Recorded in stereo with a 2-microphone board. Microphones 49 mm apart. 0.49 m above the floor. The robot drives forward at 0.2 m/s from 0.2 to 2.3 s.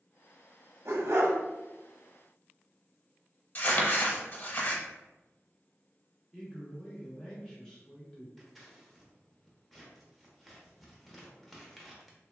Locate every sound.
0.8 s a dog barking: 80° right, 0.7 m
3.5 s crumpling: 40° left (ahead or behind), 0.6 m
6.3 s a man speaking: 15° left (ahead or behind), 1.0 m
8.4 s scissors: centre (ahead or behind), 0.6 m